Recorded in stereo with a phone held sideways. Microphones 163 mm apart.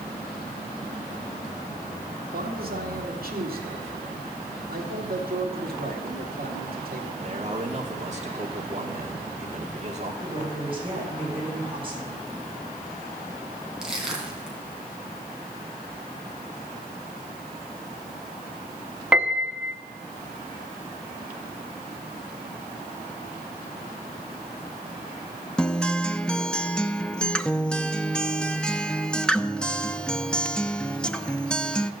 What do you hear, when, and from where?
2.3 s a man speaking: 65° right (ahead or behind), 2.5 m
7.2 s a man speaking: 45° right (ahead or behind), 2.5 m
10.2 s a woman speaking: 35° right (ahead or behind), 5.5 m
13.8 s crushing: 5° right (ahead or behind), 3.5 m
19.1 s a piano: 5° right (ahead or behind), 0.8 m
25.6 s a guitar: 5° left (ahead or behind), 0.6 m